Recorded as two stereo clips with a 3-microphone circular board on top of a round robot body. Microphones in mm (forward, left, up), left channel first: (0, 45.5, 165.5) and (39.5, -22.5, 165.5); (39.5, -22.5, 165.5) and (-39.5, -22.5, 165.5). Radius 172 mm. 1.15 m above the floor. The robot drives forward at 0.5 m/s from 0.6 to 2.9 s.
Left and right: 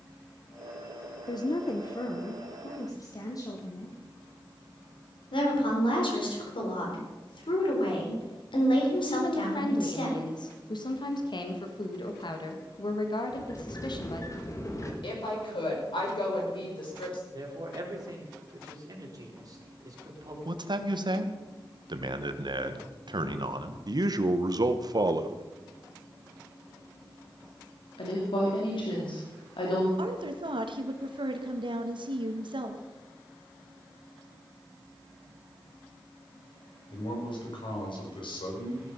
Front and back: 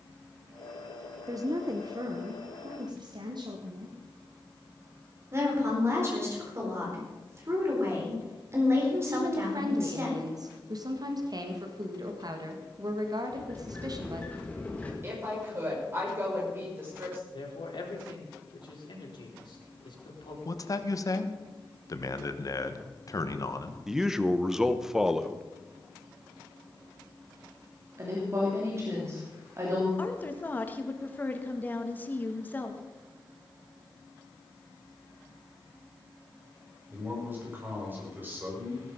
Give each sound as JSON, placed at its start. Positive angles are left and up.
{"t": 1.3, "sound": "a woman speaking", "azimuth_deg": 140, "distance_m": 1.1}
{"t": 5.3, "sound": "a woman speaking", "azimuth_deg": 125, "distance_m": 4.5}
{"t": 9.1, "sound": "a woman speaking", "azimuth_deg": 145, "distance_m": 1.8}
{"t": 13.3, "sound": "a sliding door", "azimuth_deg": 75, "distance_m": 2.5}
{"t": 15.0, "sound": "a woman speaking", "azimuth_deg": 120, "distance_m": 6.0}
{"t": 17.3, "sound": "a man speaking", "azimuth_deg": -15, "distance_m": 4.0}
{"t": 20.4, "sound": "a man speaking", "azimuth_deg": -40, "distance_m": 1.5}
{"t": 23.9, "sound": "a man speaking", "azimuth_deg": -95, "distance_m": 1.0}
{"t": 28.0, "sound": "a woman speaking", "azimuth_deg": 125, "distance_m": 3.0}
{"t": 30.0, "sound": "a woman speaking", "azimuth_deg": -65, "distance_m": 1.7}
{"t": 36.9, "sound": "a man speaking", "azimuth_deg": 115, "distance_m": 5.5}